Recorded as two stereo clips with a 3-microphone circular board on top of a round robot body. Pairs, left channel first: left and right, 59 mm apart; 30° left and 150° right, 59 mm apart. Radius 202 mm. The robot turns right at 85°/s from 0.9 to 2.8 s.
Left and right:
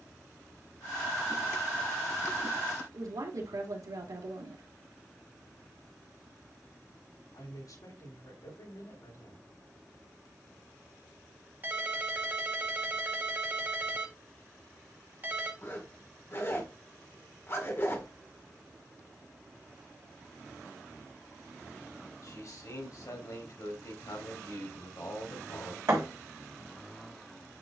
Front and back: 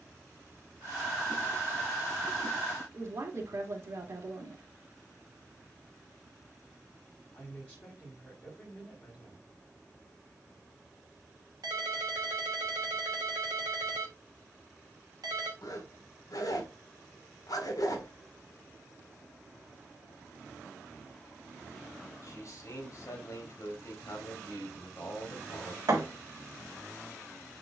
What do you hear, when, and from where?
2.9 s a woman speaking: 105° right, 2.5 m
7.3 s a woman speaking: 100° left, 5.5 m
11.6 s a ringtone: 150° right, 1.4 m
15.6 s a zipper: 40° left, 2 m
22.2 s a man speaking: 65° left, 4 m
25.9 s a thud: 125° right, 1.7 m